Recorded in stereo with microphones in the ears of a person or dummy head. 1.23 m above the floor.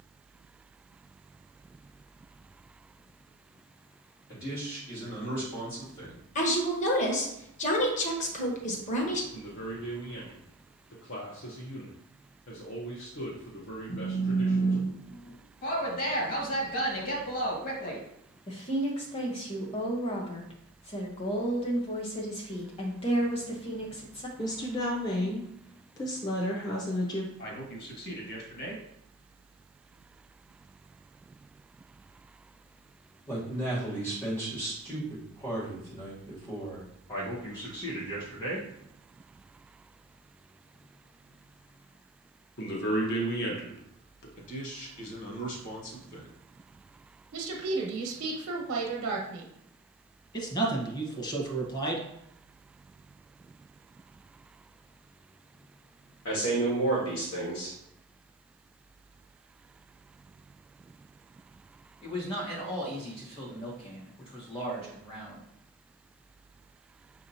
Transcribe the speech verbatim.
A dish is an unresponsive thing. As you will notice, Johnny Chuck's coat is brownish. From the very beginning, the class as a unit has always stood for the very best traditions. Forward there! How's that gun? And get below, quickly! The Phoenix thanks you, oh Robert, said a golden voice at his feet, and there was the Phoenix itself. Mister Dalmain, this letter has an Egypt. I hope you succeeded yesterday. Like Natalie Spence's stupid party the night before. I hope you succeeded yesterday. From the very day we entered, a dish is an unresponsive thing. Mister Peter, do you speak for white or dark meat? It's nothing, the youthful chauffeur replied. I say no more of these things. It was not at all easy to fill the milk can, which was large and round.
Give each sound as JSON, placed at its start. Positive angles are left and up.
{"t": 4.3, "sound": "a man speaking", "side_deg": 25, "distance_m": 2.5}
{"t": 6.3, "sound": "a woman speaking", "side_deg": 45, "distance_m": 1.1}
{"t": 9.3, "sound": "a man speaking", "side_deg": 70, "distance_m": 0.9}
{"t": 13.9, "sound": "a phone buzzing", "side_deg": 60, "distance_m": 1.9}
{"t": 15.6, "sound": "a woman speaking", "side_deg": 50, "distance_m": 1.6}
{"t": 18.5, "sound": "a woman speaking", "side_deg": 30, "distance_m": 1.0}
{"t": 24.4, "sound": "a woman speaking", "side_deg": 25, "distance_m": 0.7}
{"t": 27.4, "sound": "a man speaking", "side_deg": 60, "distance_m": 1.6}
{"t": 33.3, "sound": "a man speaking", "side_deg": 15, "distance_m": 2.5}
{"t": 37.1, "sound": "a man speaking", "side_deg": 25, "distance_m": 1.2}
{"t": 42.6, "sound": "a man speaking", "side_deg": 60, "distance_m": 1.0}
{"t": 44.4, "sound": "a man speaking", "side_deg": 45, "distance_m": 1.4}
{"t": 47.3, "sound": "a woman speaking", "side_deg": -80, "distance_m": 0.9}
{"t": 50.3, "sound": "a man speaking", "side_deg": 30, "distance_m": 1.0}
{"t": 56.2, "sound": "a man speaking", "side_deg": 70, "distance_m": 1.5}
{"t": 62.0, "sound": "a man speaking", "side_deg": 25, "distance_m": 1.7}